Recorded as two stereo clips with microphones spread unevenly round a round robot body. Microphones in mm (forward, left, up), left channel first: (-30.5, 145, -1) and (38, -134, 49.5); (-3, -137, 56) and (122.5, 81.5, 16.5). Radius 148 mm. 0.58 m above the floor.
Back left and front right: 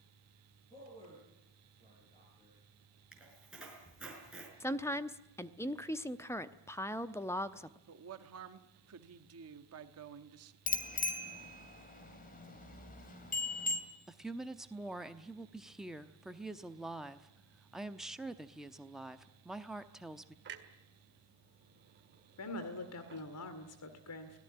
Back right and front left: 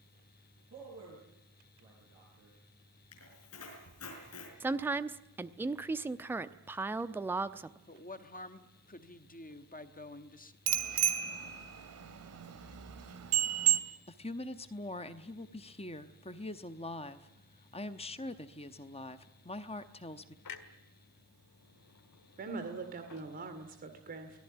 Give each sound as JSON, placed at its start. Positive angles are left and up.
{"t": 0.7, "sound": "a man speaking", "azimuth_deg": 30, "distance_m": 9.0}
{"t": 3.1, "sound": "a squeak", "azimuth_deg": -165, "distance_m": 5.0}
{"t": 4.6, "sound": "a woman speaking", "azimuth_deg": 90, "distance_m": 0.7}
{"t": 7.9, "sound": "a woman speaking", "azimuth_deg": -70, "distance_m": 1.4}
{"t": 10.7, "sound": "a bicycle bell", "azimuth_deg": 45, "distance_m": 2.0}
{"t": 14.1, "sound": "a woman speaking", "azimuth_deg": 180, "distance_m": 0.8}
{"t": 20.4, "sound": "a clunk", "azimuth_deg": -130, "distance_m": 1.8}
{"t": 22.4, "sound": "a woman speaking", "azimuth_deg": 110, "distance_m": 1.8}